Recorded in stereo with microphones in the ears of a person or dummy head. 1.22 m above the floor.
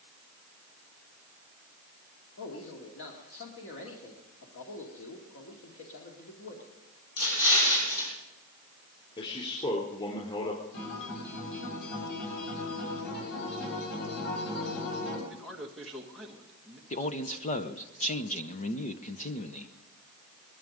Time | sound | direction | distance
2.4 | a man speaking | 75° left (ahead or behind) | 2 m
7.2 | an explosion | 80° left | 6.5 m
9.2 | a man speaking | 30° left (ahead or behind) | 3.5 m
10.7 | a guitar | 65° left (ahead or behind) | 6.5 m
15.3 | a man speaking | 5° right (ahead or behind) | 1.5 m
16.9 | a man speaking | 30° left (ahead or behind) | 0.9 m